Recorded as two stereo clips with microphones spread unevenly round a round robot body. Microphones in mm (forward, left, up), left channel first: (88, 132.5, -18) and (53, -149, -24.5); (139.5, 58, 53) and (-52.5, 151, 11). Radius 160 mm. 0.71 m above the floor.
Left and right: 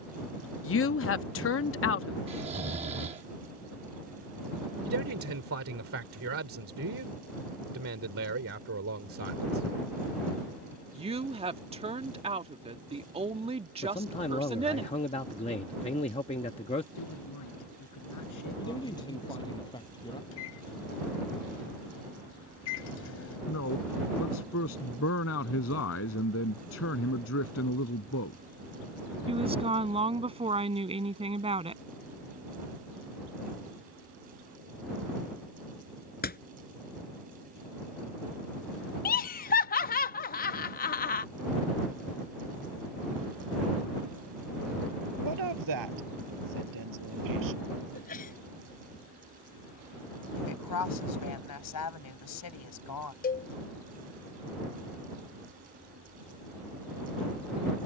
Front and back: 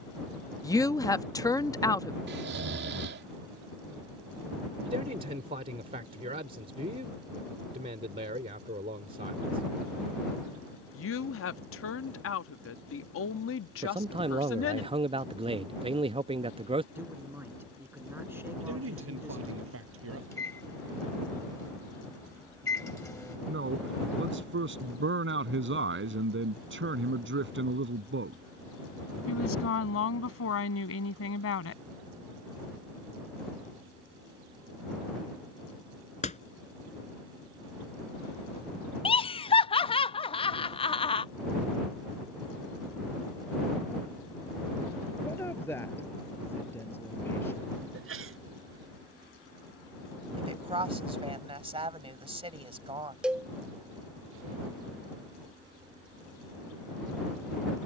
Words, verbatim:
You have turned out of it. You don't intend fighting the fact of your absence, do you? Demanded Larry after a long silence. You have turned out of it the only just For some time person longer, in I hung about the glade, vainly hoping that the growth... Do what he might, you could not shake You don't intend fighting the fact of your absence. No, let's first burn out his eyes and then turn him adrift in a little boat. He was gone long before I knew anything about it. What of that? Said Denzel impatiently. If you cross this Van Ness Avenue, the city is gone.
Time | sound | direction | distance
0.6 | a woman speaking | 55° left | ?
2.3 | snoring | 170° right | ?
4.8 | a man speaking | 140° right | ?
10.9 | a woman speaking | 30° right | ?
13.8 | a man speaking | 145° left | ?
16.9 | a man speaking | 75° left | ?
18.6 | a man speaking | 160° left | ?
20.3 | a microwave | 50° left | ?
23.5 | a man speaking | 130° left | ?
29.3 | a woman speaking | 30° right | ?
36.2 | a door slam | 30° left | ?
39.0 | laughter | 40° left | ?
45.2 | a woman speaking | 110° right | ?
47.9 | a sneeze | 150° left | ?
50.4 | a woman speaking | 90° left | ?
53.2 | a cowbell | 95° left | ?